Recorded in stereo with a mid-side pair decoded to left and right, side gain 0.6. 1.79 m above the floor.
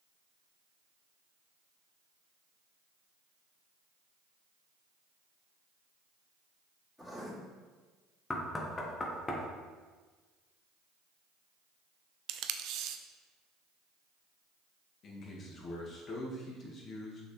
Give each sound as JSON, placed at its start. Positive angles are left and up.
{"t": 7.0, "sound": "writing", "azimuth_deg": 5, "distance_m": 2.5}
{"t": 8.3, "sound": "knocking", "azimuth_deg": 20, "distance_m": 1.3}
{"t": 12.3, "sound": "tape being pulled", "azimuth_deg": -65, "distance_m": 0.6}
{"t": 15.0, "sound": "a man speaking", "azimuth_deg": 45, "distance_m": 1.9}